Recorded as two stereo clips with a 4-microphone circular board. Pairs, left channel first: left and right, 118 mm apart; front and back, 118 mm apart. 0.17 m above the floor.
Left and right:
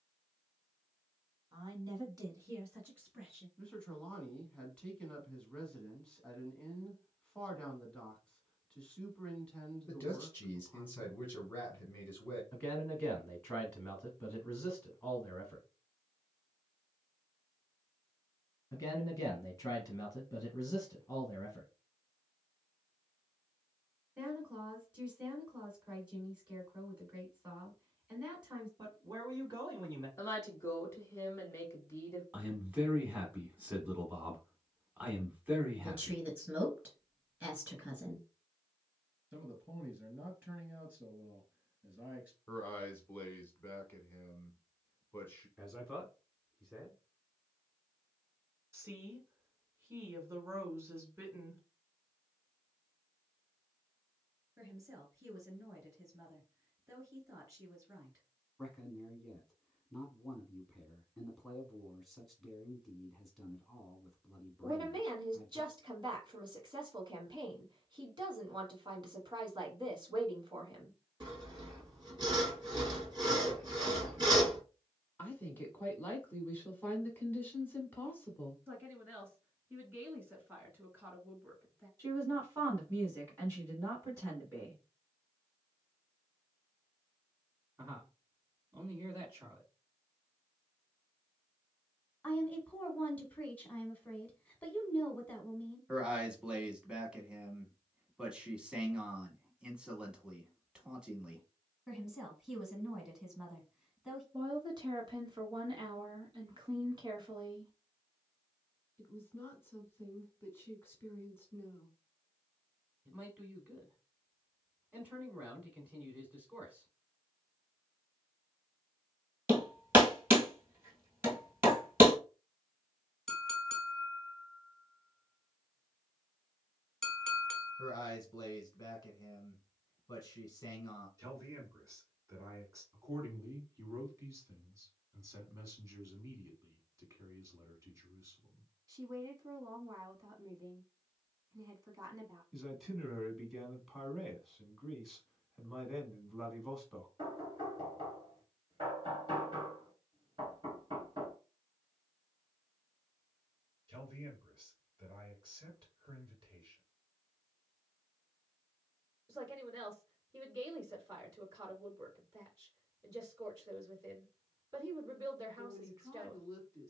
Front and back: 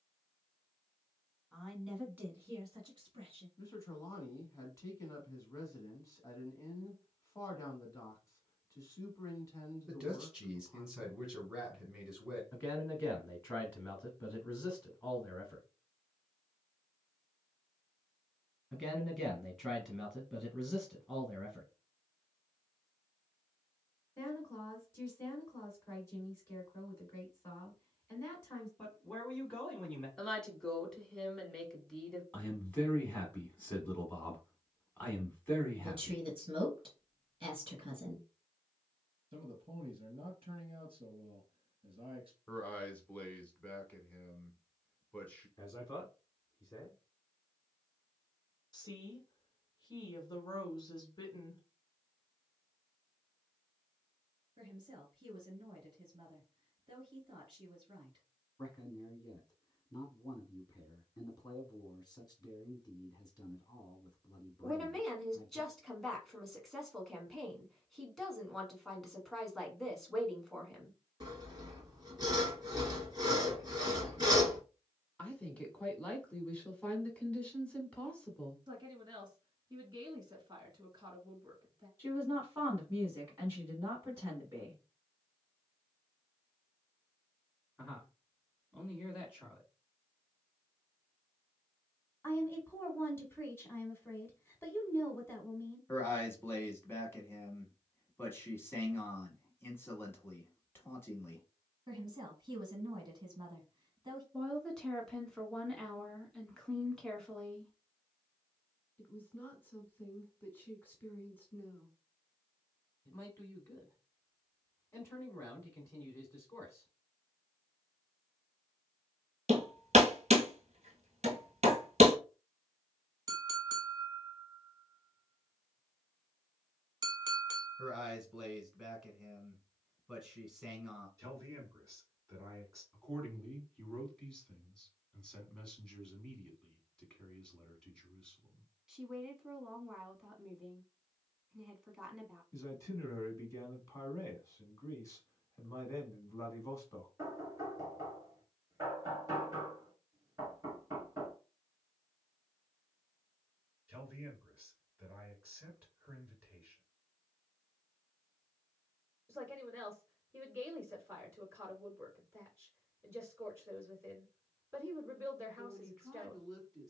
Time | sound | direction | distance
1.5 | a woman speaking | 80° right | 1.4 m
3.6 | a man speaking | 20° left | 1.1 m
9.9 | a man speaking | 110° left | 1.6 m
12.5 | a man speaking | 35° left | 1.5 m
18.7 | a man speaking | 85° left | 1.7 m
24.2 | a woman speaking | 30° right | 1.7 m
28.8 | a man speaking | 80° right | 1.9 m
30.2 | a woman speaking | 75° left | 1.0 m
32.3 | a man speaking | 45° right | 1.5 m
35.8 | a woman speaking | 160° right | 2.5 m
39.3 | a man speaking | 160° right | 2.5 m
42.5 | a man speaking | 55° left | 1.1 m
45.6 | a man speaking | 5° left | 1.7 m
48.7 | a woman speaking | 30° right | 1.3 m
54.6 | a woman speaking | 145° right | 2 m
58.6 | a man speaking | straight ahead | 1.4 m
64.6 | a woman speaking | 90° right | 1.3 m
71.2 | sawing | 135° right | 1.7 m
75.2 | a woman speaking | 60° left | 1.1 m
78.7 | a woman speaking | 150° right | 1.9 m
82.0 | a woman speaking | 135° right | 1.7 m
87.8 | a man speaking | 110° right | 1.6 m
92.2 | a woman speaking | 35° left | 1.0 m
95.9 | a man speaking | 20° right | 1.0 m
101.9 | a woman speaking | 175° right | 1.4 m
104.3 | a woman speaking | 80° right | 1.2 m
109.0 | a woman speaking | 50° left | 1.2 m
113.0 | a man speaking | 30° right | 1.6 m
119.5 | hammering | 160° right | 1.3 m
123.3 | a clink | 170° left | 1.0 m
127.8 | a man speaking | 95° left | 1.4 m
131.2 | a man speaking | 135° right | 2.0 m
132.9 | a man speaking | 75° right | 1.4 m
138.9 | a woman speaking | 100° right | 1.1 m
142.5 | a man speaking | straight ahead | 1.1 m
147.2 | knocking | 125° right | 2 m
153.9 | a man speaking | 110° right | 2.5 m
159.3 | a woman speaking | 125° right | 2 m
165.6 | a woman speaking | 90° right | 1.7 m